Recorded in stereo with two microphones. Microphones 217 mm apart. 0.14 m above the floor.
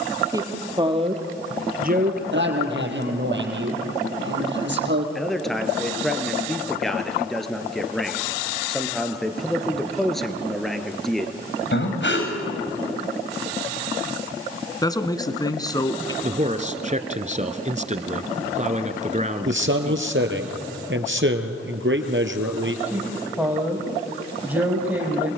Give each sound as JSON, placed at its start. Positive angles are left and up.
{"t": 0.3, "sound": "a woman speaking", "side_deg": -15, "distance_m": 3.0}
{"t": 2.3, "sound": "a man speaking", "side_deg": -55, "distance_m": 4.5}
{"t": 5.2, "sound": "a man speaking", "side_deg": 0, "distance_m": 2.0}
{"t": 11.7, "sound": "breathing", "side_deg": 60, "distance_m": 7.0}
{"t": 14.8, "sound": "a man speaking", "side_deg": 20, "distance_m": 1.6}
{"t": 16.2, "sound": "a man speaking", "side_deg": -35, "distance_m": 1.6}
{"t": 19.4, "sound": "a man speaking", "side_deg": -60, "distance_m": 2.5}
{"t": 22.9, "sound": "a woman speaking", "side_deg": -10, "distance_m": 4.0}